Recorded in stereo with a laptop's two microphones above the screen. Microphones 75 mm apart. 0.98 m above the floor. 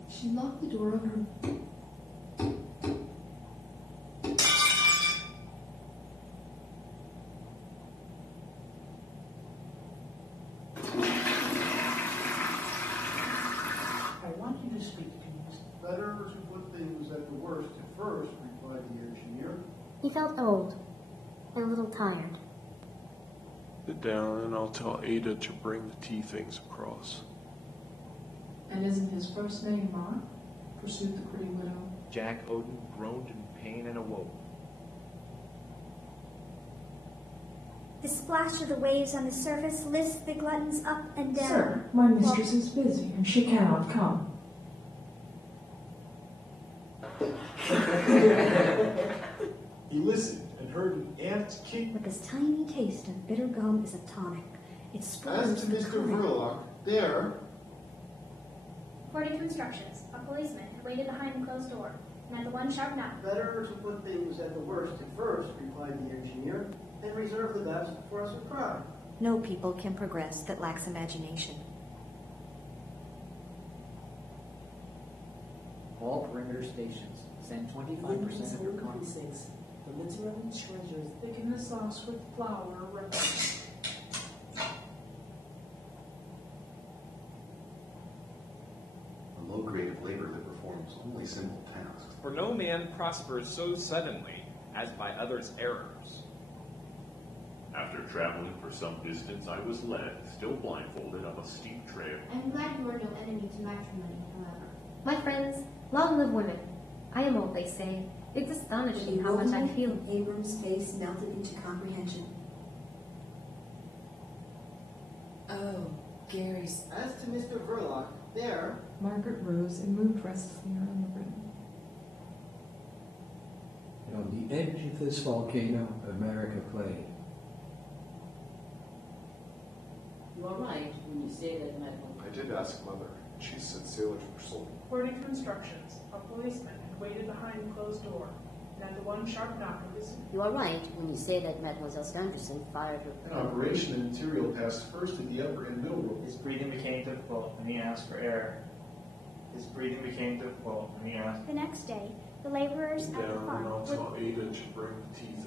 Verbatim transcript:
She locked the door on her. I want you to speak, please. Better to put things at the worst at first, replied the engineer. He felt old and a little tired. Sit down and I'll tell Ada to bring the tea things across. And isn't his first name Mark? Pursued the pretty widow. Jack Odin groaned in pain and awoke. The splash of the waves on the surface lifts the gluttons up and down. Sir, my mistress is busy and she cannot come. He listened and heard an ant kick. With this tiny taste of bitter gum is a tonic. It spurs As to Mister Verloc, there... According to instructions, a policeman had waited behind the closed door, and at the one sharp knock... Better to put things at the worst at first, replied the engineer, and reserve the best for a surprise. No people can progress that lacks imagination. All perimeter stations send twenty-five percent of your contents. The literary treasures thicken the sauce with flour around. A low grade of labor that performs only simple tasks. For no man prospers so suddenly as by others' errors. After traveling for some distance, I was led, still blindfolded, up a steep trail. I am glad you are no enemy to matrimony, however. My friends, long live women. I am old, they say. It's astonishing how much I feel. Abram's face melted into comprehension. Oh, Gary's. As to Mister Verloc, there... Margaret rose and moved restlessly around the room. On the edge of this volcano, America played. You are right when you say that, Michael. I did ask Mother. She said sailors were sold. According to instructions, a policeman had waited behind the closed door, and at the one sharp knock of his... You are right when you say that Mademoiselle Stangerson fired her... An operation and material passed first at the upper and middle room. His breathing became difficult, and he asked for air. His breathing became difficult, and he asked... The next day, the laborers at the farm... Down, and I'll tell Ada to bring the tea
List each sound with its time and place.
0.1 s a woman speaking: 30° left (ahead or behind), 1.7 m
1.4 s a thud: 40° left (ahead or behind), 1.7 m
4.4 s dishes clattering: 65° right (ahead or behind), 1.1 m
10.8 s a toilet flushing: 30° left (ahead or behind), 0.7 m
14.2 s a man speaking: 80° right, 4 m
15.7 s a man speaking: 85° right, 2.5 m
20.0 s a woman speaking: 55° right (ahead or behind), 0.6 m
23.9 s a man speaking: 15° left (ahead or behind), 0.5 m
28.7 s a woman speaking: 80° right, 3.5 m
32.1 s a man speaking: 15° left (ahead or behind), 0.8 m
38.0 s a woman speaking: 30° right (ahead or behind), 0.8 m
41.4 s a woman speaking: 65° right (ahead or behind), 1.7 m
47.0 s laughter: 10° left (ahead or behind), 0.7 m
49.9 s a man speaking: 75° right (ahead or behind), 2 m
51.9 s a woman speaking: 10° right (ahead or behind), 0.7 m
55.3 s a man speaking: 60° left (ahead or behind), 1.7 m
59.0 s a woman speaking: 40° right (ahead or behind), 1.4 m
63.2 s a man speaking: 50° right (ahead or behind), 3 m
69.2 s a woman speaking: 20° right (ahead or behind), 0.7 m
76.0 s a man speaking: 30° right (ahead or behind), 1.3 m
78.0 s a woman speaking: 65° right (ahead or behind), 2 m
81.2 s a woman speaking: 80° right, 2.5 m
83.1 s crushing: 80° right, 3.5 m
89.4 s a man speaking: 70° right (ahead or behind), 1.9 m
92.2 s a man speaking: 35° left (ahead or behind), 0.6 m
97.7 s a man speaking: 35° left (ahead or behind), 1.1 m
102.3 s a woman speaking: 60° right (ahead or behind), 2.5 m
105.0 s a woman speaking: 35° left (ahead or behind), 0.9 m
108.9 s a woman speaking: 80° right, 2.5 m
115.5 s a woman speaking: 55° left (ahead or behind), 1.1 m
116.9 s a man speaking: 80° right, 3.5 m
119.0 s a woman speaking: 5° right (ahead or behind), 0.7 m
124.1 s a man speaking: 45° right (ahead or behind), 1.1 m
130.3 s a woman speaking: 70° right (ahead or behind), 1.9 m
132.2 s a man speaking: 20° right (ahead or behind), 1.3 m
134.8 s a woman speaking: 45° right (ahead or behind), 1.7 m
140.3 s a woman speaking: 40° left (ahead or behind), 0.6 m
143.2 s a man speaking: 55° right (ahead or behind), 4 m
146.2 s a man speaking: 70° right (ahead or behind), 1.7 m
149.5 s a man speaking: 85° right, 3.5 m
151.5 s a woman speaking: 20° right (ahead or behind), 1.0 m
153.0 s a man speaking: 70° right (ahead or behind), 3 m